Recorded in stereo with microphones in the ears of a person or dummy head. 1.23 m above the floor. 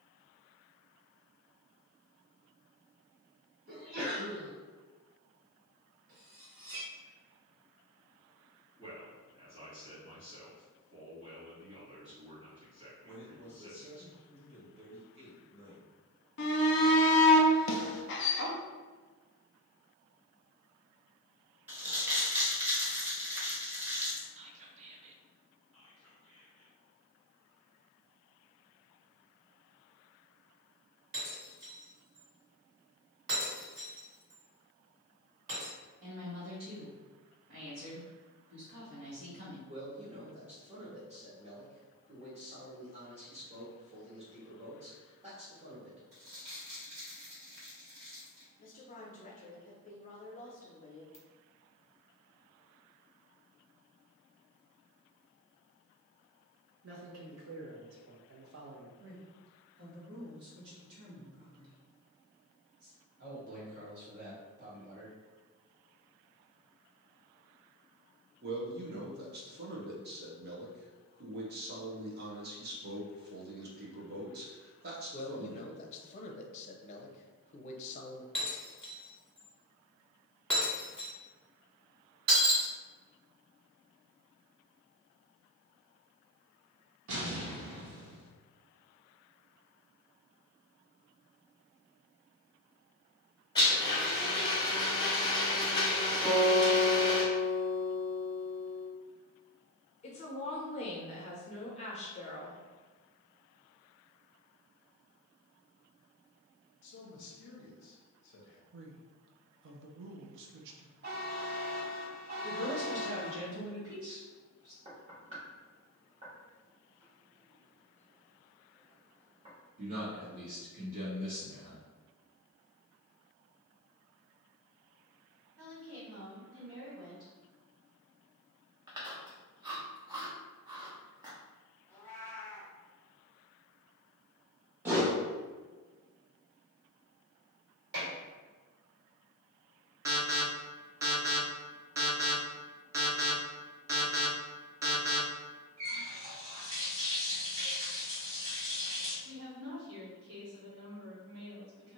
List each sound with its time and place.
3.7 s a sneeze: 75° right (ahead or behind), 1.9 m
6.1 s cutlery clinking: 65° right (ahead or behind), 1.9 m
8.8 s a man speaking: 35° right (ahead or behind), 1.7 m
13.0 s a man speaking: 30° right (ahead or behind), 1.3 m
16.4 s a shout: 55° left (ahead or behind), 0.7 m
17.7 s a snare drum: 80° left, 0.5 m
21.7 s crumpling: 10° right (ahead or behind), 1.2 m
24.4 s whispering: 35° right (ahead or behind), 0.6 m
25.7 s whispering: 25° right (ahead or behind), 1.0 m
31.1 s breaking glass: 70° right (ahead or behind), 2.0 m
36.0 s a woman speaking: 75° right (ahead or behind), 1.3 m
39.7 s a man speaking: 30° right (ahead or behind), 1.1 m
46.1 s crumpling: 65° right (ahead or behind), 1.2 m
48.6 s a woman speaking: 40° left (ahead or behind), 0.6 m
51.1 s a ringtone: 35° left (ahead or behind), 0.7 m
56.8 s a man speaking: 75° right (ahead or behind), 0.9 m
59.0 s a man speaking: 70° right (ahead or behind), 1.5 m
63.2 s a man speaking: 75° right (ahead or behind), 1.9 m
68.4 s a man speaking: 50° right (ahead or behind), 0.8 m
75.1 s a man speaking: 40° left (ahead or behind), 0.5 m
78.3 s breaking glass: 5° left (ahead or behind), 1.2 m
82.3 s breaking glass: 55° right (ahead or behind), 1.7 m
87.1 s an explosion: 70° right (ahead or behind), 1.0 m
93.5 s a blender: 25° left (ahead or behind), 1.0 m
96.2 s a guitar: centre (ahead or behind), 1.5 m
100.0 s a woman speaking: 35° left (ahead or behind), 0.8 m
106.8 s a man speaking: 55° left (ahead or behind), 0.6 m
108.7 s a man speaking: 65° right (ahead or behind), 0.5 m
111.0 s a buzzer: 55° right (ahead or behind), 1.5 m
112.4 s a woman speaking: 70° right (ahead or behind), 1.6 m
114.8 s knocking: 35° right (ahead or behind), 1.1 m
119.8 s a man speaking: 70° right (ahead or behind), 2.0 m
125.6 s a woman speaking: 60° right (ahead or behind), 1.5 m
128.9 s chewing: 20° right (ahead or behind), 0.7 m
131.9 s a cat meowing: 10° left (ahead or behind), 0.8 m
134.8 s a whoosh: 10° right (ahead or behind), 0.8 m
137.9 s dishes clattering: 75° right (ahead or behind), 1.7 m
140.1 s an alarm: 15° right (ahead or behind), 0.6 m
145.8 s a running tap: 35° right (ahead or behind), 1.7 m
149.2 s a woman speaking: 70° right (ahead or behind), 1.5 m